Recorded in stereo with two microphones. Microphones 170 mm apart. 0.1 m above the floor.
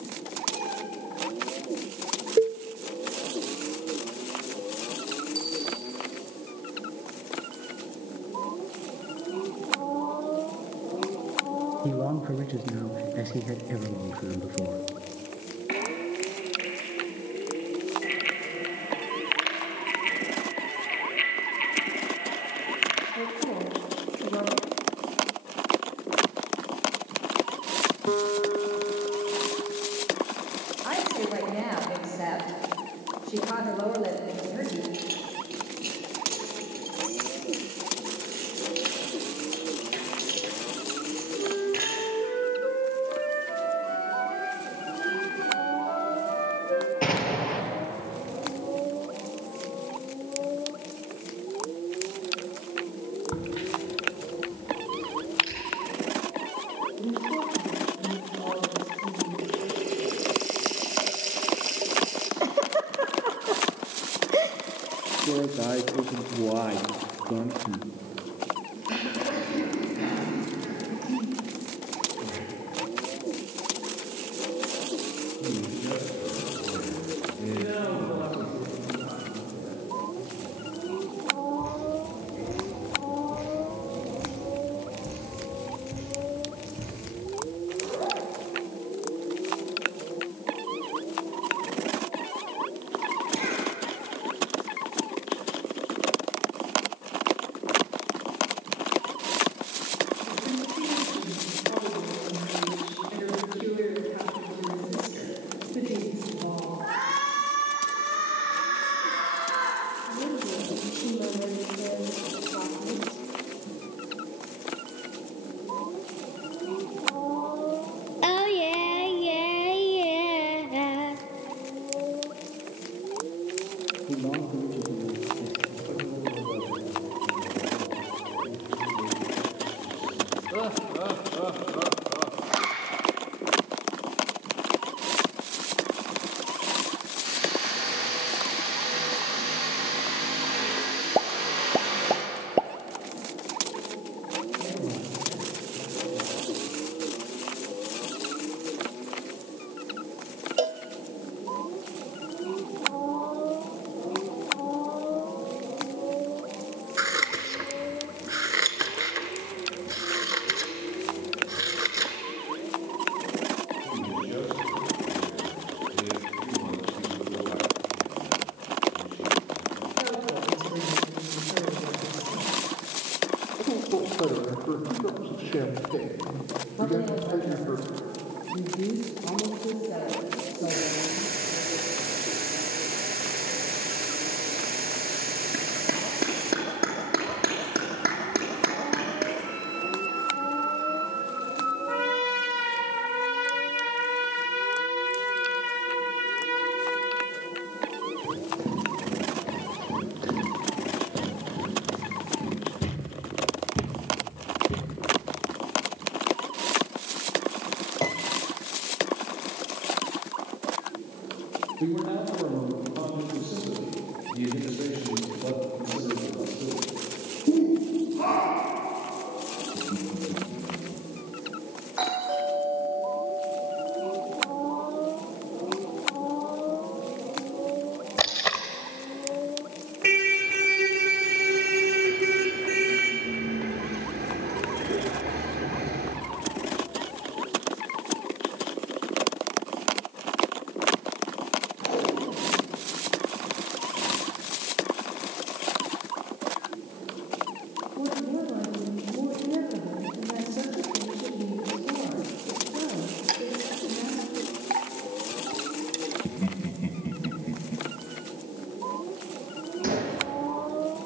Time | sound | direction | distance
0.5 | a cat meowing | 60° right (ahead or behind) | 4 m
2.4 | a cowbell | 25° right (ahead or behind) | 0.5 m
5.3 | a dropped coin | 30° left (ahead or behind) | 2.5 m
11.8 | a man speaking | 10° right (ahead or behind) | 1.1 m
15.7 | a crack | 75° left (ahead or behind) | 9 m
18.0 | a bicycle bell | 65° left (ahead or behind) | 2 m
23.1 | a woman speaking | 75° left (ahead or behind) | 5.5 m
28.1 | a guitar | 45° left (ahead or behind) | 0.8 m
30.8 | a woman speaking | 5° left (ahead or behind) | 6.5 m
34.9 | keys jangling | 65° right (ahead or behind) | 2.5 m
41.4 | a flute | 55° left (ahead or behind) | 4 m
47.0 | an explosion | 55° left (ahead or behind) | 3 m
53.3 | a crack | 30° left (ahead or behind) | 2 m
57.0 | a woman speaking | 35° left (ahead or behind) | 5 m
59.4 | a running tap | 50° right (ahead or behind) | 1.5 m
62.4 | a giggle | 20° right (ahead or behind) | 0.9 m
65.2 | a man speaking | 10° right (ahead or behind) | 1.5 m
68.8 | throat clearing | 50° left (ahead or behind) | 6.5 m
75.4 | a man speaking | 50° left (ahead or behind) | 6.5 m
77.5 | a woman speaking | 65° right (ahead or behind) | 6 m
81.6 | dripping | 35° right (ahead or behind) | 7 m
87.7 | a zipper | 20° left (ahead or behind) | 3.5 m
93.3 | a cough | 35° right (ahead or behind) | 6.5 m
100.2 | a woman speaking | 60° right (ahead or behind) | 7.5 m
106.8 | a shout | 65° left (ahead or behind) | 5.5 m
110.1 | a woman speaking | 50° left (ahead or behind) | 3.5 m
113.7 | a snare drum | 25° left (ahead or behind) | 9.5 m
118.2 | singing | 40° left (ahead or behind) | 0.5 m
124.1 | a man speaking | 35° left (ahead or behind) | 2.5 m
125.7 | a man speaking | 55° right (ahead or behind) | 7.5 m
130.5 | laughter | 5° left (ahead or behind) | 3 m
132.4 | a zipper | 5° right (ahead or behind) | 3 m
137.2 | sawing | 30° right (ahead or behind) | 9.5 m
141.2 | a pop | 15° right (ahead or behind) | 0.7 m
144.6 | a man speaking | 25° right (ahead or behind) | 6.5 m
150.6 | a cowbell | 50° right (ahead or behind) | 0.5 m
157.0 | scissors | 20° right (ahead or behind) | 1.5 m
163.8 | a man speaking | 45° left (ahead or behind) | 8.5 m
170.0 | a woman speaking | 65° right (ahead or behind) | 5 m
173.6 | a man speaking | 45° left (ahead or behind) | 3 m
176.8 | a woman speaking | 65° left (ahead or behind) | 4 m
180.7 | a hiss | 65° right (ahead or behind) | 1.4 m
185.5 | a clap | 65° right (ahead or behind) | 3.5 m
189.4 | a flute | 25° left (ahead or behind) | 8.5 m
191.9 | a trumpet | 15° right (ahead or behind) | 7 m
198.2 | running footsteps | 20° right (ahead or behind) | 5.5 m
202.8 | a thud | 40° left (ahead or behind) | 2 m
208.0 | a piano | 20° left (ahead or behind) | 0.6 m
211.8 | a man speaking | 30° right (ahead or behind) | 8 m
217.5 | a shout | 65° left (ahead or behind) | 3.5 m
219.8 | laughter | 40° left (ahead or behind) | 4 m
222.0 | a doorbell | 5° right (ahead or behind) | 8 m
228.2 | tape being pulled | 15° left (ahead or behind) | 1.9 m
230.0 | a car horn | 80° right | 2.5 m
241.8 | tape being pulled | 75° left (ahead or behind) | 7.5 m
248.0 | a woman speaking | 40° right (ahead or behind) | 4 m
253.3 | a chime | 55° right (ahead or behind) | 0.9 m
256.2 | laughter | 15° left (ahead or behind) | 2.5 m
259.8 | a gunshot | 55° right (ahead or behind) | 4 m